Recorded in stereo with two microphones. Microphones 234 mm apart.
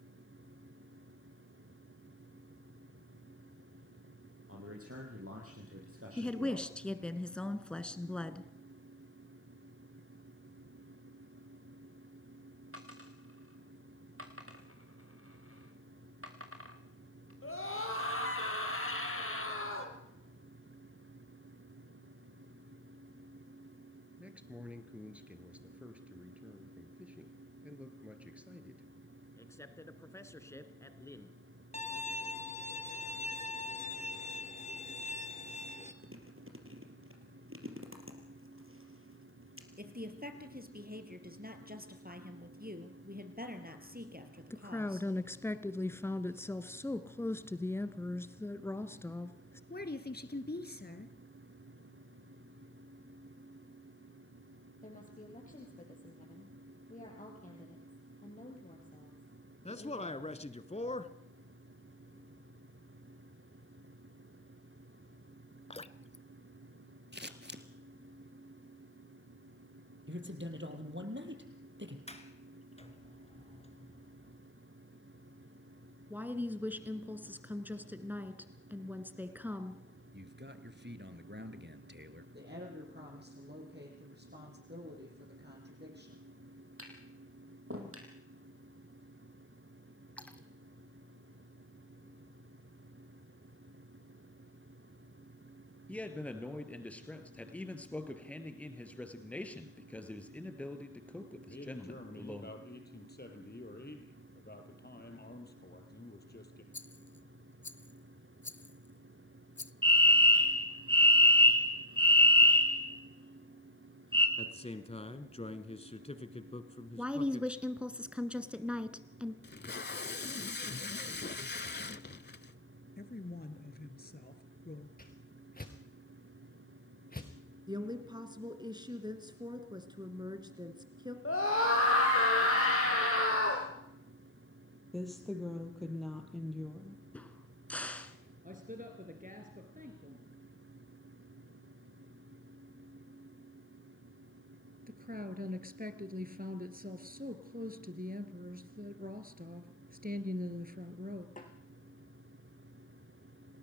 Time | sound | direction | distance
4.5 | a man speaking | 75° right (ahead or behind) | 4 m
6.2 | a woman speaking | 5° left (ahead or behind) | 1.4 m
12.7 | a dropped coin | 65° right (ahead or behind) | 3 m
17.4 | a scream | 65° left (ahead or behind) | 4 m
24.2 | a man speaking | 5° right (ahead or behind) | 2.5 m
29.4 | a man speaking | 10° left (ahead or behind) | 1.3 m
31.7 | a violin | 30° left (ahead or behind) | 1.4 m
36.0 | chewing | 65° right (ahead or behind) | 3 m
39.8 | a woman speaking | 40° right (ahead or behind) | 3 m
44.5 | a woman speaking | 10° left (ahead or behind) | 1.4 m
49.7 | a woman speaking | 45° left (ahead or behind) | 2.0 m
54.8 | a woman speaking | 35° left (ahead or behind) | 3.5 m
59.6 | a man speaking | 30° left (ahead or behind) | 1.2 m
65.7 | dripping | 25° left (ahead or behind) | 0.7 m
67.1 | scissors | 50° right (ahead or behind) | 1.5 m
70.1 | a man speaking | 55° right (ahead or behind) | 3.5 m
72.1 | a sliding door | 30° left (ahead or behind) | 2 m
76.1 | a woman speaking | 10° right (ahead or behind) | 1.9 m
80.1 | a man speaking | 50° right (ahead or behind) | 1.9 m
82.3 | a woman speaking | 45° right (ahead or behind) | 5 m
86.8 | tapping | 70° right (ahead or behind) | 4.5 m
90.2 | a splash | 5° left (ahead or behind) | 1.6 m
95.9 | a man speaking | 5° left (ahead or behind) | 3 m
101.5 | a man speaking | 45° left (ahead or behind) | 4 m
106.7 | a rattle | 50° left (ahead or behind) | 0.5 m
109.8 | a fire alarm | 20° right (ahead or behind) | 3 m
114.4 | a man speaking | 25° left (ahead or behind) | 1.3 m
117.0 | a woman speaking | 5° right (ahead or behind) | 1.2 m
119.4 | tape being pulled | 45° left (ahead or behind) | 0.6 m
123.0 | a man speaking | 45° left (ahead or behind) | 1.7 m
125.0 | a whoosh | 40° left (ahead or behind) | 3 m
127.7 | a woman speaking | 20° right (ahead or behind) | 1.9 m
131.2 | a scream | 70° left (ahead or behind) | 3.5 m
134.9 | a woman speaking | centre (ahead or behind) | 3 m
137.1 | a crack | 5° left (ahead or behind) | 1.5 m
138.4 | a man speaking | 35° right (ahead or behind) | 2 m
144.9 | a woman speaking | 40° right (ahead or behind) | 1.8 m
151.4 | a snare drum | 35° left (ahead or behind) | 3.5 m